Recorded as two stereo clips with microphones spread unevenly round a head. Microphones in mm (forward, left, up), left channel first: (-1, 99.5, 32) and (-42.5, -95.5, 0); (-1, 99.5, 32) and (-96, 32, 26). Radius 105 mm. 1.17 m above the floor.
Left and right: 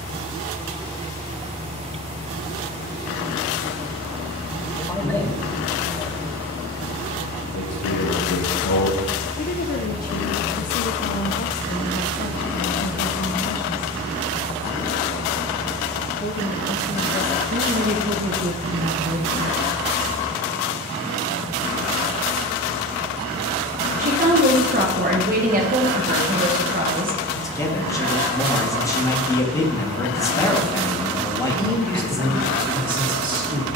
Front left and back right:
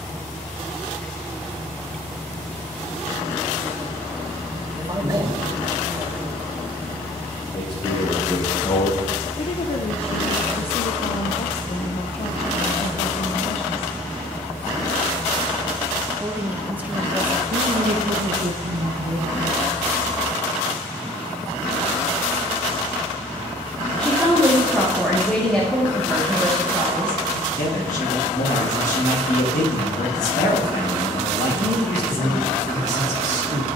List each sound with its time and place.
4.8 s a man speaking: 160° left, 2.0 m
7.5 s a man speaking: 75° left, 4 m
9.4 s a woman speaking: 40° left, 0.7 m
16.2 s a woman speaking: 140° left, 1.1 m
17.5 s a woman speaking: 145° right, 1.1 m
24.0 s a woman speaking: 50° right, 1.8 m
27.3 s a man speaking: straight ahead, 1.6 m
31.4 s a man speaking: 150° right, 3 m